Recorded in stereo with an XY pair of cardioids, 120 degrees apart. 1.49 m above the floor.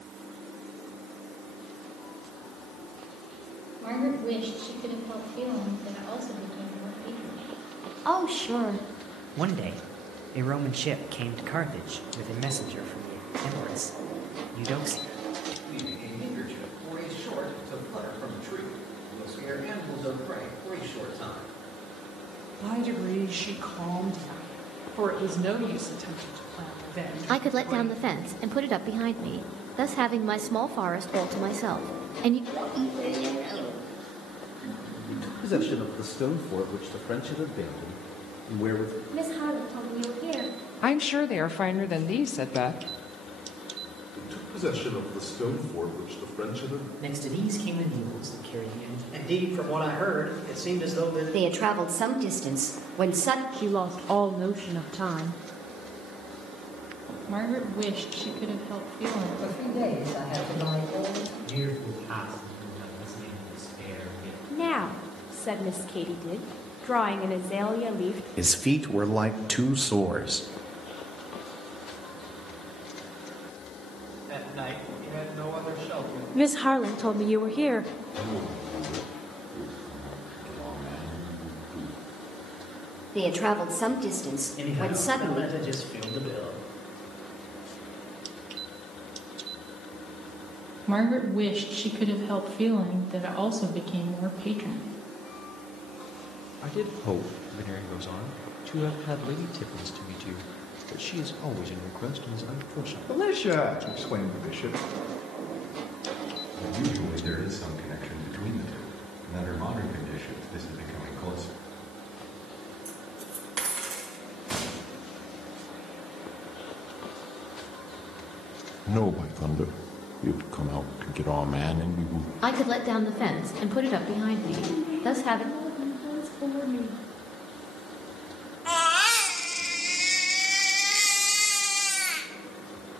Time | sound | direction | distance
3.8 | a woman speaking | 50° right | 4 m
8.1 | a woman speaking | 10° right | 1.1 m
9.4 | a man speaking | 65° right | 0.8 m
15.7 | a man speaking | 40° right | 3.5 m
22.6 | a woman speaking | 50° right | 1.7 m
27.3 | a woman speaking | 60° right | 0.6 m
32.5 | laughter | 40° right | 2 m
35.1 | a man speaking | 60° left | 0.9 m
39.1 | a woman speaking | 55° right | 3.5 m
40.8 | a woman speaking | 50° left | 0.7 m
44.2 | a man speaking | 25° left | 2 m
47.0 | a man speaking | 50° right | 2.5 m
49.1 | a man speaking | 20° right | 3.5 m
51.3 | a woman speaking | 60° right | 1.3 m
53.5 | a woman speaking | 30° right | 0.5 m
57.3 | a woman speaking | 30° right | 1.3 m
59.4 | a man speaking | 60° left | 2.5 m
61.5 | a man speaking | 30° right | 5 m
64.5 | a woman speaking | 30° left | 1.0 m
68.4 | a man speaking | 10° right | 0.9 m
74.3 | a man speaking | 55° right | 4 m
76.3 | a woman speaking | straight ahead | 0.7 m
78.2 | a man speaking | 20° right | 3 m
83.2 | a woman speaking | 5° right | 1.5 m
84.6 | a man speaking | 40° left | 1.9 m
90.9 | a woman speaking | 15° right | 2 m
96.6 | a man speaking | 50° left | 1.0 m
103.1 | a man speaking | 55° left | 1.6 m
106.6 | a man speaking | 15° right | 3.5 m
112.8 | a dropped coin | 50° right | 4 m
114.5 | a gunshot | 30° right | 1.8 m
118.9 | a man speaking | 25° left | 0.7 m
122.4 | a woman speaking | 35° left | 1.3 m
124.4 | a woman speaking | 30° left | 1.9 m
128.7 | a baby crying | 10° left | 1.0 m